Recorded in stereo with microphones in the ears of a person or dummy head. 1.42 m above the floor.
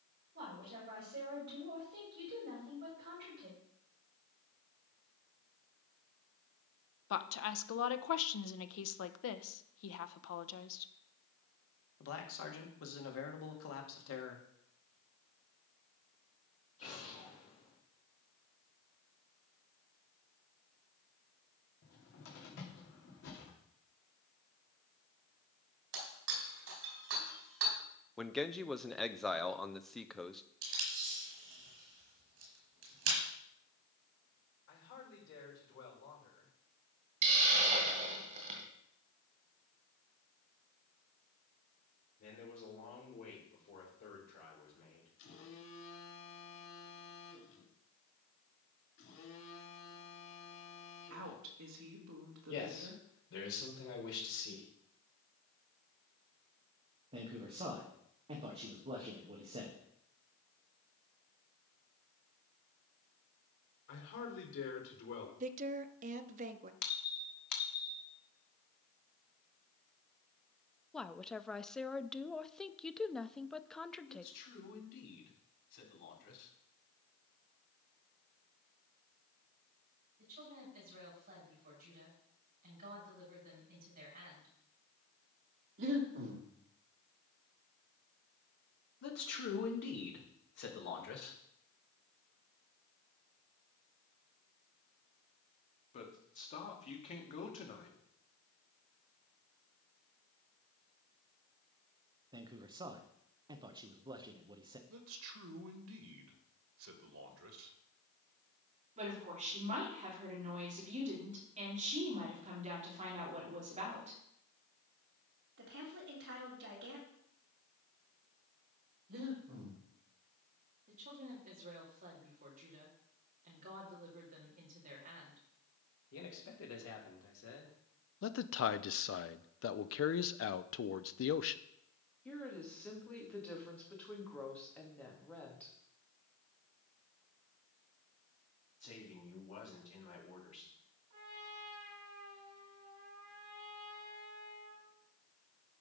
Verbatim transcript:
Why, whatever I say or do or think, you do nothing but contradict." "But to ask a lot of questions in a case like this," he half apologized. The black sergeant was in a veritable collapse of terror. When Genji was in exile on the seacoast, I hardly dare to dwell longer. Then there was a long wait before a third try was made. Out, is he? Boomed the yes, visitor. There is something I wish to see. Vancouver saw it, and thought she was blushing at what he said. I hardly dare to dwell. Victor and vanquish. Why, whatever I say or do or think, you do nothing but contradict. "It's true, indeed," said the laundress. The children of Israel fled before Judah, and God delivered them into their hand. "That's true, indeed," said the laundress. "But stop, you can't go tonight." Vancouver saw it, and thought she was blushing at what he said. "That's true, indeed," said the laundress. "But of course she might have heard a noise if you didn't, and she might have come down to find out what it was about." The pamphlet entitled Gigantic. The children of Israel fled before Judah, and God delivered them into their hand. "The unexpected has happened," I said. "Let the tide decide. That will carry us out towards the ocean." Here it is simply the difference between gross and net rent. "Saving you wasn't in my orders."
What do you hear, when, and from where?
0.3 s a woman speaking: 60° right (ahead or behind), 5.5 m
7.1 s a woman speaking: 75° left (ahead or behind), 0.8 m
12.0 s a man speaking: 80° left, 1.9 m
16.8 s an explosion: 40° left (ahead or behind), 2.5 m
21.8 s a cupboard door: 65° left (ahead or behind), 2.5 m
25.9 s breaking glass: 70° right (ahead or behind), 3 m
28.2 s a man speaking: centre (ahead or behind), 0.6 m
30.6 s tape being pulled: 75° right (ahead or behind), 5.5 m
34.7 s a man speaking: 60° left (ahead or behind), 5.5 m
37.2 s a hiss: 40° right (ahead or behind), 1.7 m
42.2 s a man speaking: 50° left (ahead or behind), 4 m
45.2 s a phone buzzing: 70° left (ahead or behind), 3.5 m
51.1 s a woman speaking: 75° right (ahead or behind), 2 m
52.5 s a man speaking: 70° left (ahead or behind), 4 m
57.1 s a man speaking: 35° right (ahead or behind), 1.4 m
63.9 s a man speaking: 70° left (ahead or behind), 4.5 m
65.4 s a woman speaking: 40° right (ahead or behind), 0.7 m
66.8 s a squeak: 50° left (ahead or behind), 1.4 m
70.9 s a woman speaking: 5° left (ahead or behind), 0.6 m
74.1 s a man speaking: 70° left (ahead or behind), 4 m
80.2 s a woman speaking: 45° right (ahead or behind), 6 m
85.8 s breathing: 55° right (ahead or behind), 1.4 m
89.0 s a man speaking: 60° left (ahead or behind), 2 m
95.9 s a man speaking: 40° left (ahead or behind), 2 m
102.3 s a man speaking: 25° right (ahead or behind), 0.8 m
104.9 s a man speaking: 75° right (ahead or behind), 1.9 m
109.0 s a woman speaking: 40° right (ahead or behind), 3 m
115.6 s a woman speaking: 65° right (ahead or behind), 3 m
119.1 s breathing: 50° right (ahead or behind), 5.5 m
120.9 s a woman speaking: 45° right (ahead or behind), 2.5 m
126.1 s a man speaking: 80° left, 2.5 m
128.2 s a man speaking: 60° left (ahead or behind), 0.5 m
132.2 s a woman speaking: 5° left (ahead or behind), 2.5 m
138.8 s a man speaking: 35° left (ahead or behind), 3 m
141.1 s a trumpet: 55° right (ahead or behind), 6 m